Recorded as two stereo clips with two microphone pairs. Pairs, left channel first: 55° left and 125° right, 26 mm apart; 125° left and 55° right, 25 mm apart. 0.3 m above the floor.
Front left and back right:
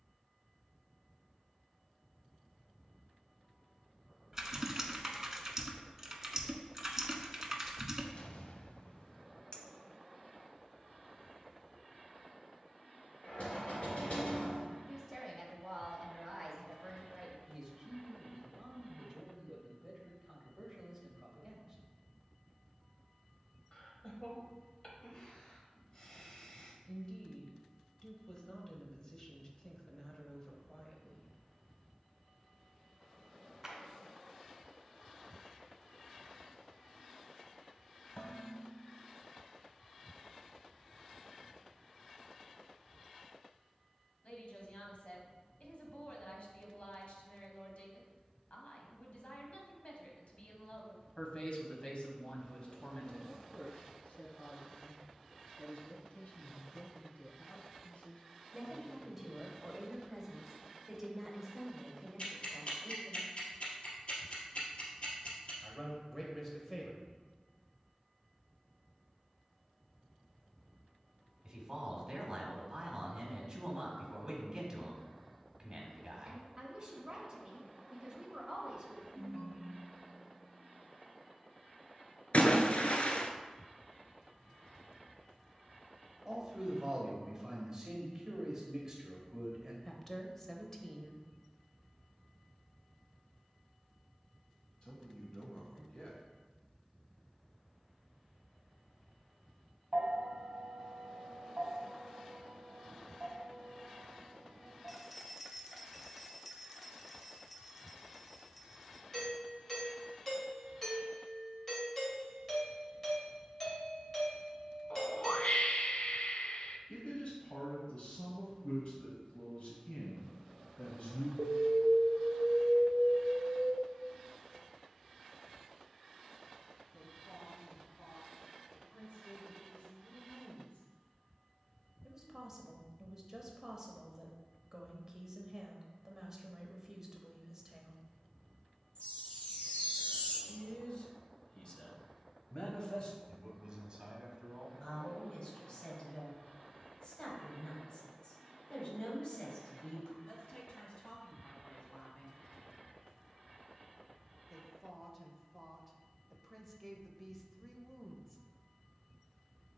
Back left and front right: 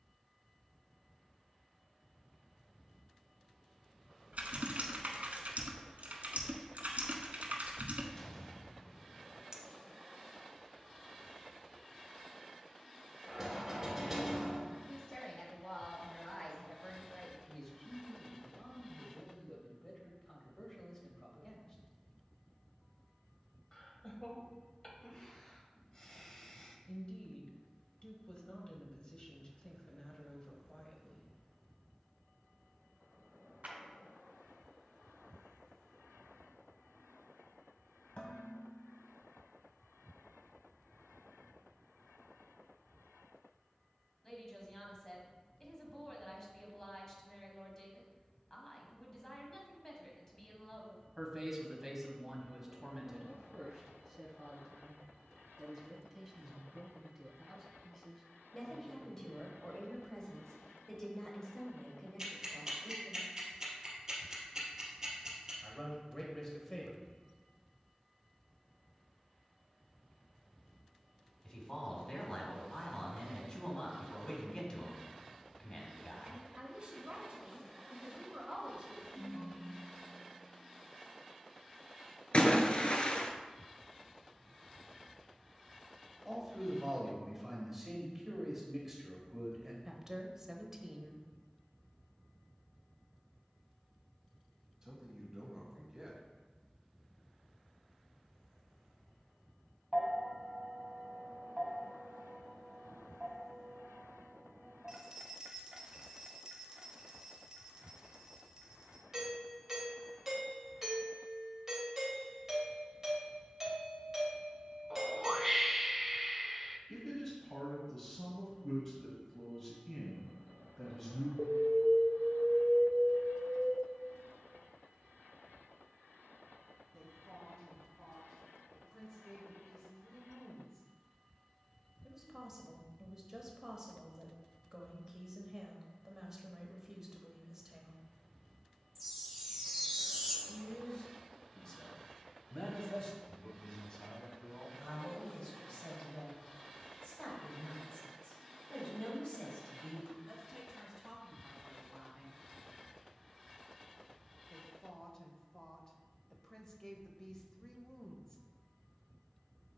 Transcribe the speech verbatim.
He's staring at the wall, and her eyes have a burning light. He is keen and on the journey of the veteran controversialist and propagandist. Indeed, Duke was not in a position to think the matter over quietly. Lady Josiana said, "It is a bore that I should be obliged to marry Lord David. I, who would desire nothing better than to be in love." Her face was the face of one who is tormented. "At first," said Osborne, "that his reputation was broken into a thousand pieces." Nothing happened to her, or in her presence, that did not in some way connect itself with the... "I run great risk of failure. If he falls, they're liable to pile on him and chew him up before we can get to him," commanded the guy. "I wish you'd write to me, because we were always really..." All through the volume we find the same curious mixture of good and... Chapter seventeen. Something you don't often get. If it is part of the sum of goods that flows in, that is new... They fought and fought. The prince gave the case little wounds. It was possible, it was just possible, that, going keys in hand, the master might refuse to believe his tale. "It is," he said, "manifestly what was inside after all." "Oh, Mister Sentimental, stop your nonsense. There's no necessity to be... Let's take turns talking if everybody's laughing." They fought and fought. The prince gave the beast three wounds.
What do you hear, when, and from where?
4.3 s typing on a keyboard: 55° right, 0.9 m
8.1 s an explosion: 55° left, 0.8 m
9.5 s a clink: straight ahead, 0.8 m
13.2 s knocking: 25° left, 3 m
14.9 s a woman speaking: 145° left, 2.0 m
17.5 s a man speaking: 160° left, 1.4 m
23.7 s laughter: 85° left, 1.3 m
26.9 s a woman speaking: 100° left, 1.2 m
33.6 s a clap: 55° right, 2.0 m
38.2 s dishes clattering: 90° left, 1.2 m
44.2 s a woman speaking: 55° left, 1.6 m
51.2 s a man speaking: 25° left, 1.4 m
53.2 s a man speaking: 40° left, 1.8 m
58.5 s a woman speaking: 160° left, 1.5 m
62.2 s ticking: 10° left, 2 m
65.6 s a man speaking: 110° left, 1.0 m
71.4 s a man speaking: 170° left, 1.8 m
76.2 s a woman speaking: 65° right, 1.2 m
79.2 s a ringtone: 130° left, 3 m
82.3 s a splash: 80° left, 0.8 m
86.2 s a man speaking: 115° right, 1.3 m
89.8 s a woman speaking: straight ahead, 0.9 m
94.8 s a man speaking: 10° left, 2.0 m
99.9 s a bell: 130° right, 1.1 m
104.9 s keys jangling: 35° right, 0.8 m
109.1 s a doorbell: 5° left, 2 m
114.9 s a whoosh: 25° left, 0.5 m
116.9 s a man speaking: 50° left, 1.9 m
121.4 s an alarm: 175° right, 0.7 m
126.9 s a woman speaking: 60° left, 2.5 m
132.0 s a woman speaking: 95° right, 1.0 m
138.9 s a chime: 40° left, 2.5 m
140.4 s a man speaking: 80° left, 1.3 m
143.3 s a man speaking: straight behind, 1.4 m
144.8 s a woman speaking: 95° left, 1.9 m
150.2 s a woman speaking: 10° left, 1.9 m
154.5 s a woman speaking: 135° left, 0.9 m